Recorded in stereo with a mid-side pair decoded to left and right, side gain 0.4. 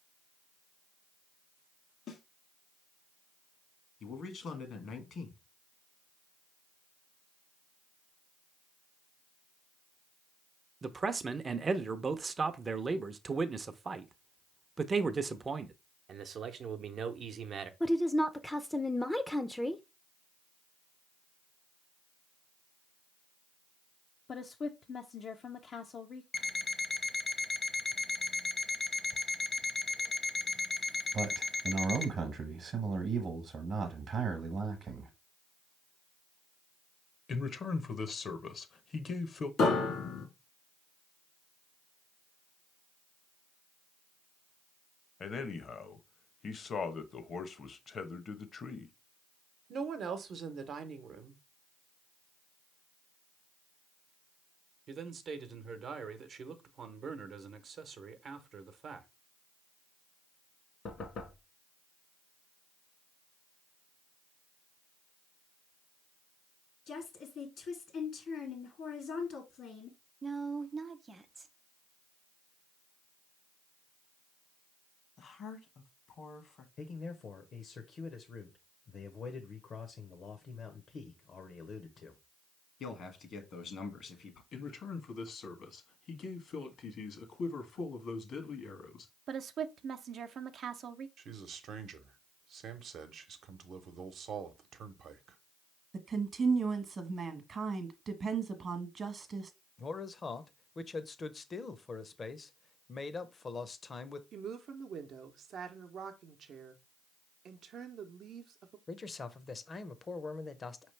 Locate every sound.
2.1 s a snare drum: 70° left, 1.5 m
4.0 s a man speaking: 65° left, 1.3 m
10.8 s a man speaking: 35° right, 0.6 m
16.1 s a man speaking: 65° right, 0.8 m
17.8 s a woman speaking: 15° left, 0.5 m
24.3 s a woman speaking: 55° left, 0.5 m
26.3 s an alarm clock: 40° left, 0.8 m
31.1 s a man speaking: 55° right, 1.1 m
37.3 s a man speaking: 55° left, 0.8 m
39.6 s a piano: 70° left, 1.5 m
45.2 s a man speaking: 50° left, 0.9 m
49.7 s a woman speaking: 65° right, 0.9 m
54.9 s a man speaking: 60° right, 0.9 m
60.9 s knocking: 65° left, 1.3 m
66.9 s a woman speaking: 70° left, 1.5 m
70.2 s a woman speaking: 30° right, 0.9 m
75.2 s a woman speaking: 65° left, 1.2 m
76.8 s a man speaking: 60° left, 0.8 m
82.8 s a man speaking: 65° left, 1.4 m
84.5 s a man speaking: 70° left, 1.4 m
89.3 s a woman speaking: 65° right, 0.6 m
91.2 s a man speaking: 70° right, 0.9 m
95.9 s a woman speaking: 50° right, 1.2 m
99.8 s a man speaking: 40° left, 0.7 m
104.3 s a woman speaking: 65° right, 0.7 m
108.9 s a man speaking: 40° left, 0.7 m